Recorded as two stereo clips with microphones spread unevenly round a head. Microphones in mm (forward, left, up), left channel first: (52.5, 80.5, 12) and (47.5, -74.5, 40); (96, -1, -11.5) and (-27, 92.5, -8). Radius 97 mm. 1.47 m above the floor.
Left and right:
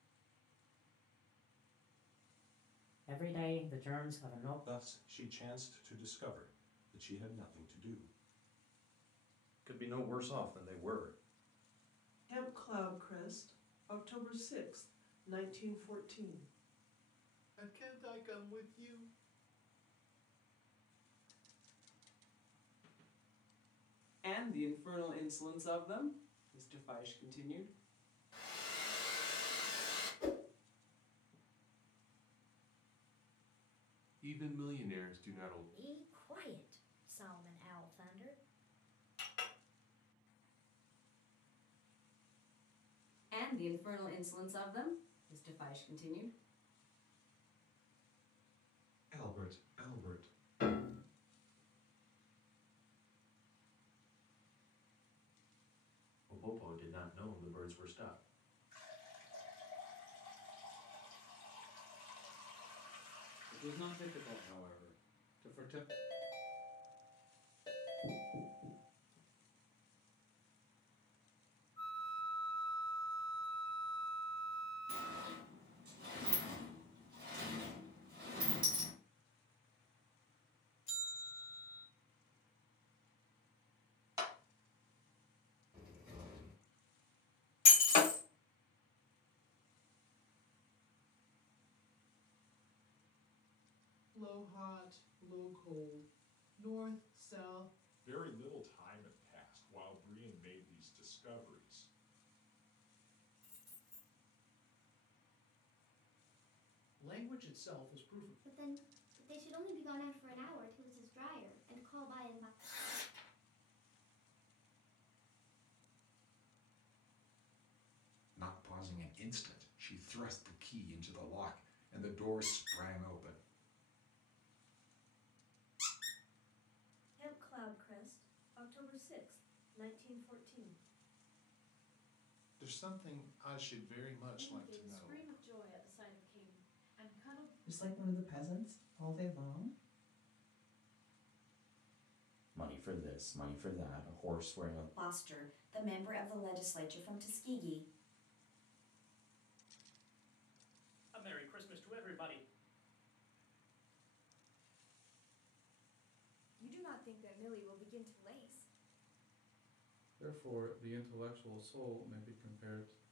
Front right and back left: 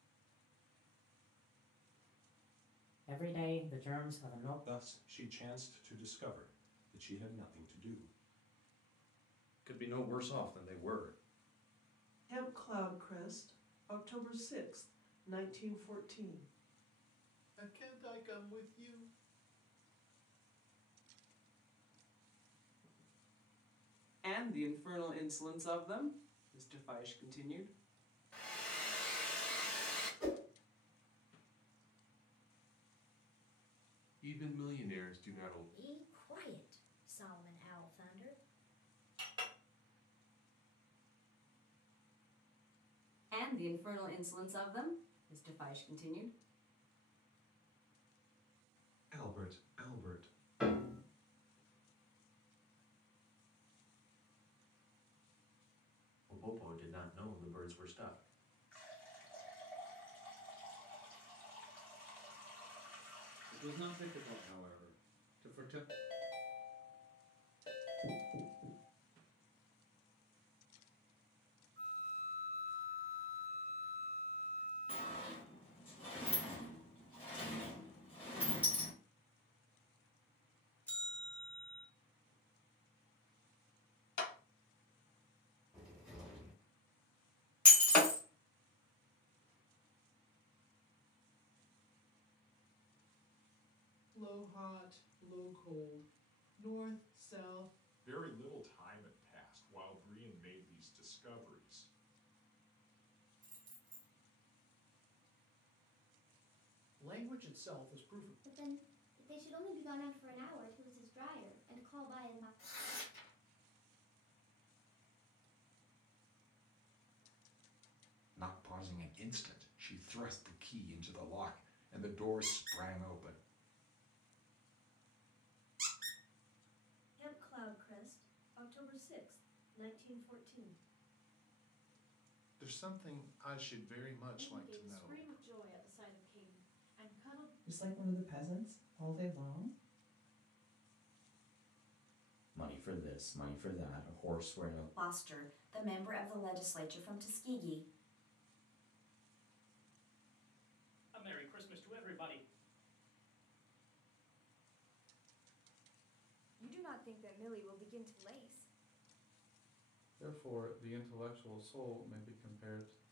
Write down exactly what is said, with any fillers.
Every day the germs of a milk... Thus she chanced to discover that she had nothing to do. Could be no worse off than they were. Camp Cloudcrest, October sixth, nineteen fourteen. And can't I come with you? And the infernal insolence of them, Mister Fyshe continued. Even millionaires do not own... Be quiet, Solomon Owl Thunder. And the infernal insolence of them, Mister Fyshe continued. Albert, Albert. Popo did not know the birds were stuck. It was not difficult, however, to foretell. Low hot, low cold, north, south. Very little time had passed while Brian made these discoveries. Language itself is proof of... But then, they should only be gone out for an hour till this is drier, and call by and... Not pausing an instant, she thrust the key into the lock, and the door sprang open. Camp Cloudcrest, October sixth, nineteen fourteen. There's something I should very much Amy like to know. Gave a scream of joy at the sight of Katie, and cuddled... Just like one of the peasants, all day long? Money for this, money for that, a horse wearing a... Foster, the member of the legislature from Tuskegee. A Merry Christmas to everybody. You do not think that Millie will begin to lace. Therefore, the intellectual soul may be compared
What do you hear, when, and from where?
3.1 s a man speaking: 20° left, 0.7 m
4.7 s a man speaking: 155° right, 0.6 m
9.7 s a man speaking: 25° right, 0.6 m
12.3 s a woman speaking: 30° left, 1.6 m
17.6 s a man speaking: 20° left, 1.3 m
24.2 s a woman speaking: 50° left, 1.2 m
28.3 s a hair dryer: 35° left, 1.0 m
30.2 s a whoosh: 55° left, 1.9 m
34.2 s a man speaking: 15° right, 0.9 m
35.7 s a woman speaking: 10° right, 0.7 m
39.2 s a clink: 85° left, 0.9 m
43.3 s a woman speaking: 65° left, 1.5 m
49.1 s a man speaking: 60° left, 1.7 m
50.6 s a piano: 60° left, 0.7 m
56.3 s a man speaking: 55° left, 1.6 m
58.7 s a running tap: 45° left, 1.8 m
63.5 s a man speaking: 155° left, 0.5 m
65.9 s a ringtone: 20° left, 1.3 m
68.0 s knocking: 140° left, 1.2 m
71.8 s a flute: 145° left, 1.0 m
74.9 s a sliding door: 115° right, 0.9 m
80.9 s a bell: 40° left, 1.2 m
84.2 s a clap: 30° right, 0.7 m
85.7 s a cupboard door: 135° right, 1.0 m
87.7 s breaking glass: 40° left, 1.5 m
94.1 s a woman speaking: 25° left, 1.6 m
98.0 s a man speaking: 55° left, 1.9 m
103.4 s keys jangling: 175° right, 0.6 m
107.0 s a man speaking: 65° left, 1.2 m
108.5 s a woman speaking: 145° right, 0.6 m
112.6 s tearing paper: 10° left, 1.7 m
118.4 s a man speaking: 60° left, 1.1 m
122.4 s a squeak: 130° left, 0.9 m
127.2 s a woman speaking: 10° left, 1.3 m
132.6 s a man speaking: 45° left, 0.8 m
134.4 s a woman speaking: 80° left, 1.0 m
137.7 s a woman speaking: 95° left, 1.1 m
142.6 s a man speaking: 20° right, 0.7 m
145.0 s a woman speaking: 45° left, 1.8 m
151.1 s a man speaking: 10° left, 1.4 m
156.6 s a woman speaking: 60° left, 0.7 m
160.2 s a man speaking: 130° right, 0.6 m